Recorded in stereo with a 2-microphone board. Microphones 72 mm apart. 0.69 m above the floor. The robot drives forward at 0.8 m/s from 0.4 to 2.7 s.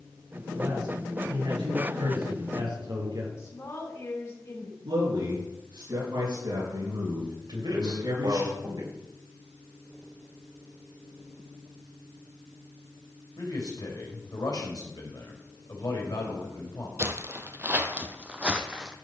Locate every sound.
0.5 s a man speaking: 75° right (ahead or behind), 6.5 m; by 3.3 s 80° right, 6 m
3.4 s a woman speaking: 50° left (ahead or behind), 3 m
4.8 s a man speaking: 65° right (ahead or behind), 6 m
7.5 s a man speaking: 65° right (ahead or behind), 3 m
13.4 s a man speaking: 65° left (ahead or behind), 3.5 m
17.0 s footsteps: 35° right (ahead or behind), 0.8 m; by 18.9 s 10° right (ahead or behind), 1.2 m